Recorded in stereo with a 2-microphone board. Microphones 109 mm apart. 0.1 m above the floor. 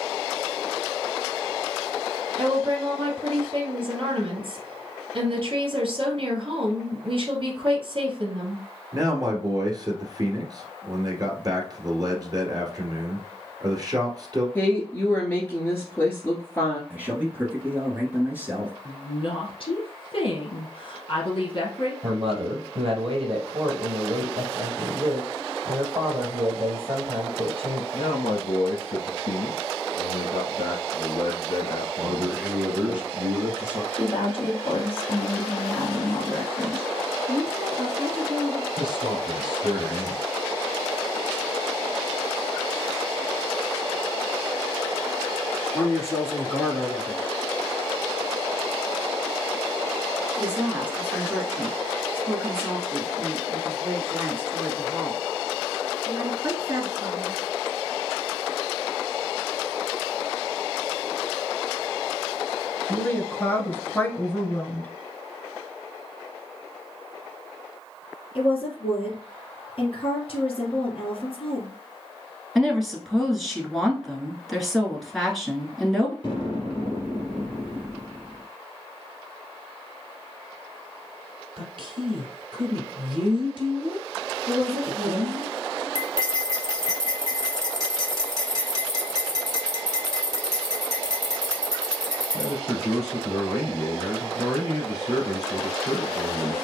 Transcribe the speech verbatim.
I will bring all my pretty things and ornaments, and the trees are so near home, we shall be quite safe in them. Now, my boy, said the Phoenix, when they got back to the ledge that afternoon, are the shops still... Hey, you are making this place look fine. I shall be perfectly all right by myself. Not a thing. I believe that, Rick. Her mother, who had waited at court in the late after years, and her father, who had been sometimes coaching. Now, my boy, said the Phoenix, when we got back to the ledge that afternoon, are there any others you wish to talk to? We bowed to the chorus and we went out in all directions. The swamp is stirring. Arm yourselves on guard over there. His last was from Bertrand, spoken softly and with a great glance toward the hall. And I'm quite satisfied. Only the cloud was quite overwhelmed. It was of wood, and carved to resemble an elephant's head. I never supposed she'd want them. They're so old-fashioned, and nope. But Keith, couldn't you do it? It wasn't him. Neither Sir Joseph nor Lady Aylmer, nor any of the servants were disturbed by him.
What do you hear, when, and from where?
2.4 s a woman speaking: 55° right (ahead or behind), 2 m
8.9 s a man speaking: 35° right (ahead or behind), 1.6 m
14.6 s a woman speaking: 15° left (ahead or behind), 1.3 m
16.9 s a man speaking: 15° right (ahead or behind), 1.9 m
18.9 s a woman speaking: 50° left (ahead or behind), 2 m
22.0 s a man speaking: 50° right (ahead or behind), 2.0 m
27.9 s a man speaking: 50° left (ahead or behind), 2 m
32.0 s a man speaking: 10° right (ahead or behind), 1.3 m
33.9 s a woman speaking: 55° left (ahead or behind), 2.5 m
37.3 s a woman speaking: 30° right (ahead or behind), 1.3 m
38.8 s a man speaking: 45° right (ahead or behind), 1.8 m
45.7 s a man speaking: 25° left (ahead or behind), 1.5 m
50.4 s a woman speaking: 15° right (ahead or behind), 1.2 m
56.1 s a woman speaking: 30° right (ahead or behind), 1.2 m
62.9 s a woman speaking: 15° left (ahead or behind), 1.1 m
68.3 s a woman speaking: 55° left (ahead or behind), 2.5 m
72.5 s a woman speaking: centre (ahead or behind), 1.1 m
76.2 s an explosion: 40° left (ahead or behind), 2.5 m
81.6 s a woman speaking: 45° right (ahead or behind), 2 m
84.5 s a woman speaking: 15° right (ahead or behind), 1.8 m
86.0 s cutlery clinking: 30° right (ahead or behind), 1.5 m
92.3 s a man speaking: 35° left (ahead or behind), 2 m